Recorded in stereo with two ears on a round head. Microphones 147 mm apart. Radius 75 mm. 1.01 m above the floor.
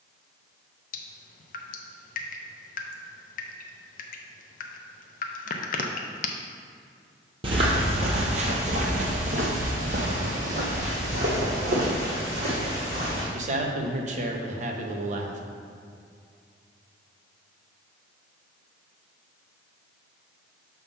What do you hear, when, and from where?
0.9 s dripping: 55° left (ahead or behind), 0.6 m
7.4 s footsteps: 30° right (ahead or behind), 1.3 m; by 13.2 s 40° right (ahead or behind), 3 m
13.3 s a man speaking: 45° right (ahead or behind), 0.9 m